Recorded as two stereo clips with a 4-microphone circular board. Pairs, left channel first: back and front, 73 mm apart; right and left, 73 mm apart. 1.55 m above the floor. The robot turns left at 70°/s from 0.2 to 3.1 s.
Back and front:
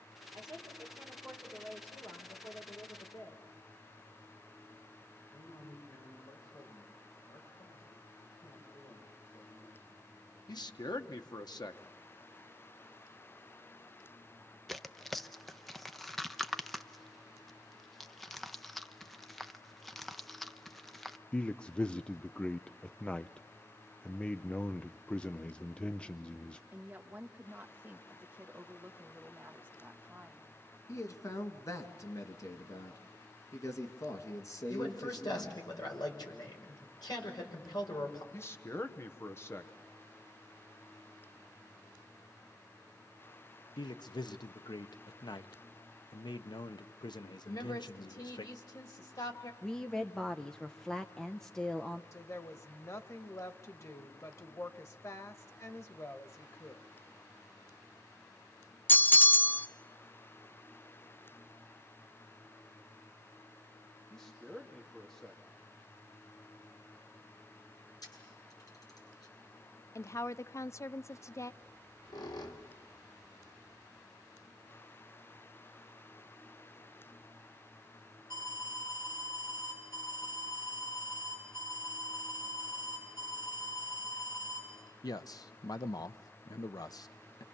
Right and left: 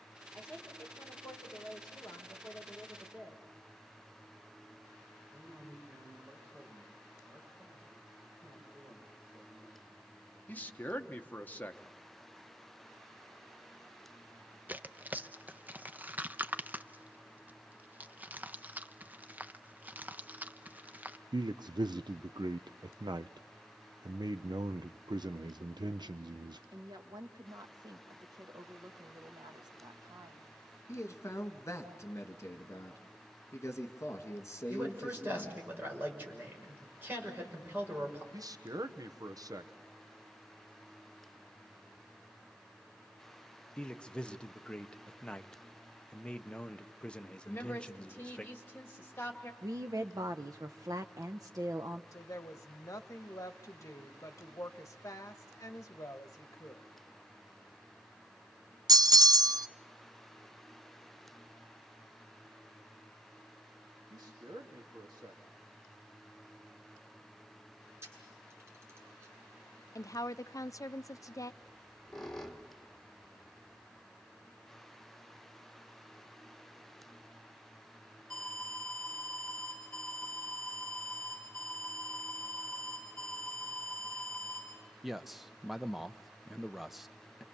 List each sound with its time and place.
0.3 s a woman speaking: 10° right, 5 m; by 3.5 s 160° left, 5 m
5.3 s a man speaking: 155° left, 5.5 m
10.5 s a man speaking: 155° right, 1.3 m
14.7 s tearing paper: 95° left, 0.7 m
21.3 s a man speaking: 105° left, 0.5 m
26.7 s a woman speaking: 65° left, 1.8 m
30.9 s a man speaking: 140° right, 2.5 m
34.7 s a man speaking: 155° left, 5.5 m
38.3 s a man speaking: 125° left, 1.2 m
43.8 s a man speaking: 165° right, 0.9 m
47.5 s a woman speaking: 150° right, 3 m
49.6 s a woman speaking: 100° left, 0.7 m
52.1 s a woman speaking: 135° right, 1.5 m
58.9 s a bell: 120° left, 0.5 m
64.1 s a man speaking: 95° left, 2 m
68.0 s a camera shutter: 145° left, 8.5 m
70.0 s a woman speaking: 130° right, 0.5 m
71.6 s a squeak: 170° right, 2.5 m
78.3 s an alarm: 170° right, 8.5 m
85.0 s a man speaking: straight behind, 0.6 m